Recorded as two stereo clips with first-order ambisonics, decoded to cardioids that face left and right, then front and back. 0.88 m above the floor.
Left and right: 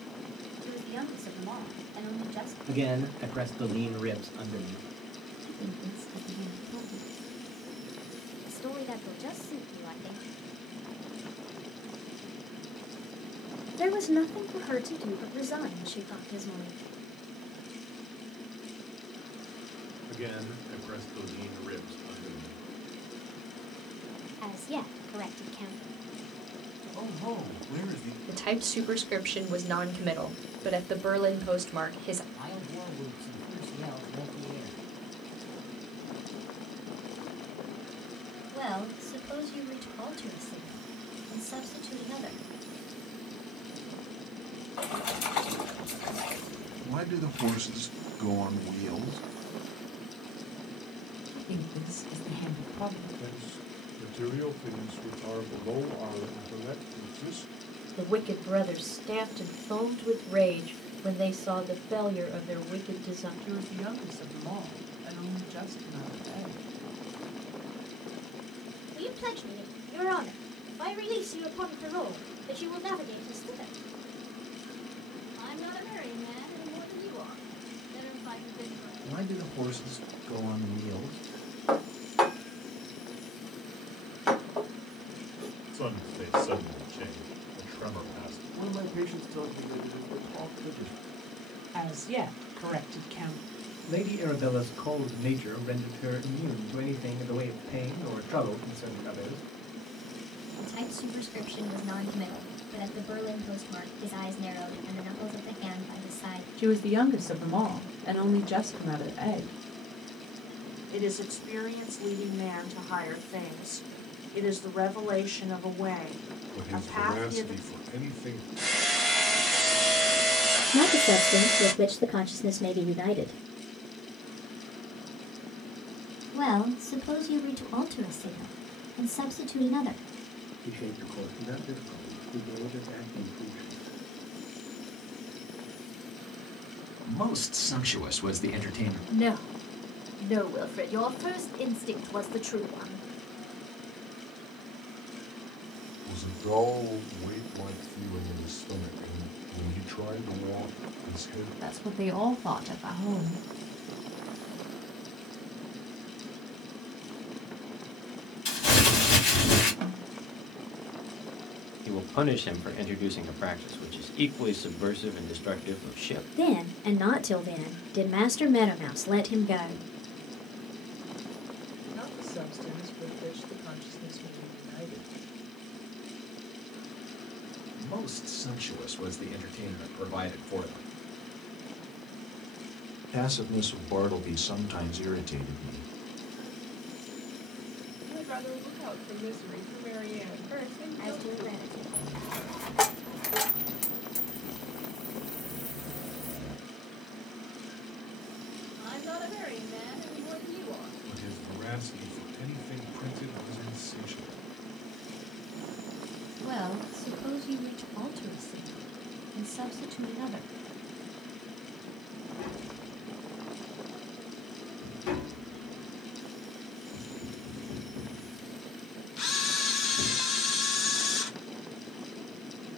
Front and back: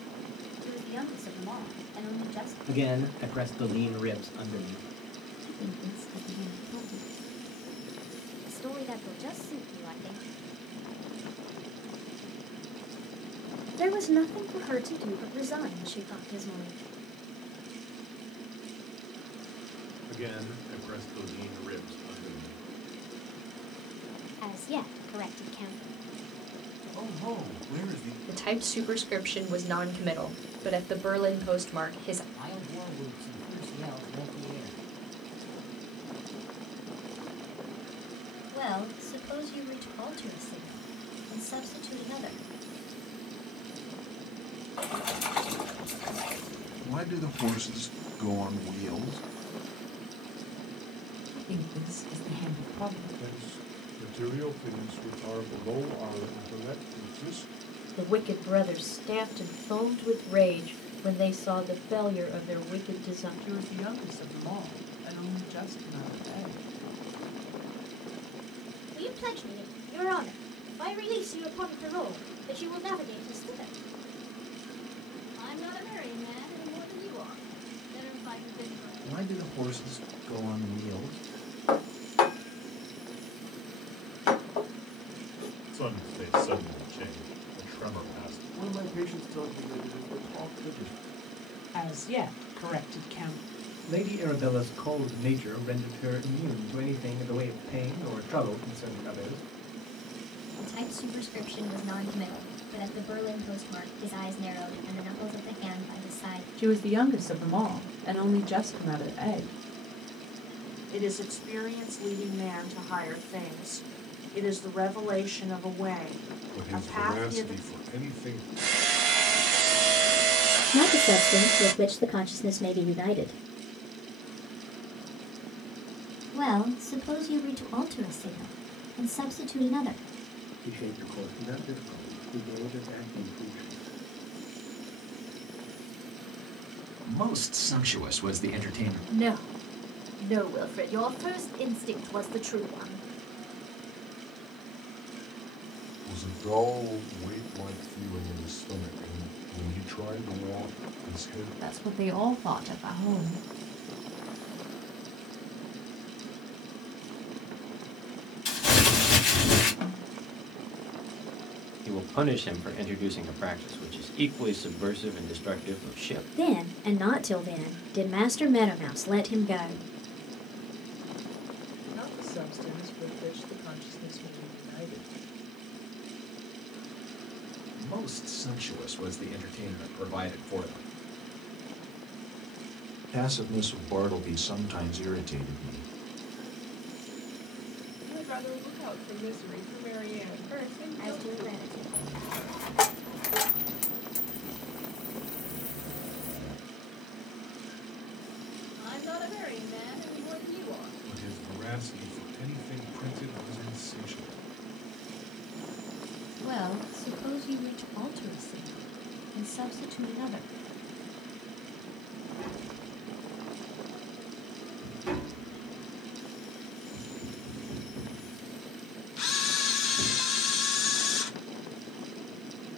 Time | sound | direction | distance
0.6 | a woman speaking | 75° right | 0.9 m
2.7 | a man speaking | 20° right | 1.2 m
5.5 | a woman speaking | 5° right | 1.5 m
8.5 | a woman speaking | 75° left | 0.5 m
13.8 | a woman speaking | 130° left | 0.8 m
20.1 | a man speaking | 165° left | 0.7 m
24.4 | a woman speaking | 15° left | 0.5 m
26.9 | a man speaking | 150° left | 1.1 m
28.3 | a woman speaking | 130° right | 0.6 m
32.3 | a man speaking | 65° left | 1.9 m
38.5 | a woman speaking | 10° left | 1.5 m
44.8 | a splash | 65° left | 1.8 m
46.8 | a man speaking | 70° right | 0.7 m
51.4 | a woman speaking | 90° left | 1.2 m
53.2 | a man speaking | 115° left | 1.1 m
58.0 | a woman speaking | 20° right | 1.0 m
63.4 | a woman speaking | 20° right | 0.9 m
69.0 | a woman speaking | 175° left | 0.9 m
75.4 | a woman speaking | 35° left | 1.1 m
79.0 | a man speaking | 65° left | 1.8 m
81.7 | dishes clattering | 5° left | 1.4 m
85.7 | a man speaking | 40° left | 1.7 m
88.5 | a man speaking | 120° right | 1.0 m
91.7 | a woman speaking | 20° right | 0.8 m
93.9 | a man speaking | 75° left | 1.2 m
100.6 | a woman speaking | 60° left | 1.9 m
106.6 | a woman speaking | 70° left | 0.9 m
110.9 | a woman speaking | 85° left | 1.2 m
116.5 | a man speaking | 55° left | 1.2 m
118.6 | hammering | straight behind | 0.7 m
120.7 | a woman speaking | 45° left | 1.3 m
126.3 | a woman speaking | 80° left | 1.5 m
130.6 | a man speaking | 20° left | 1.3 m
137.1 | a man speaking | 150° left | 1.1 m
139.1 | a woman speaking | 140° left | 0.8 m
146.1 | a man speaking | 60° left | 1.7 m
151.6 | a woman speaking | 175° left | 0.8 m
158.4 | crumpling | 55° left | 1.4 m
159.8 | a snare drum | 45° right | 0.8 m
161.9 | a man speaking | 105° left | 0.6 m
166.4 | a woman speaking | 80° left | 0.7 m
171.9 | a woman speaking | 20° left | 1.5 m
177.8 | a man speaking | 80° left | 1.1 m
183.1 | a man speaking | 115° left | 1.0 m
188.1 | a woman speaking | 30° left | 1.4 m
190.5 | a woman speaking | 100° left | 1.3 m
191.9 | a dropped coin | 25° left | 0.9 m
198.8 | a woman speaking | 20° right | 1.0 m
201.1 | a man speaking | 80° left | 1.1 m
206.4 | a woman speaking | 10° right | 1.1 m
212.4 | tapping | 100° left | 0.8 m
219.2 | a camera shutter | 40° left | 0.6 m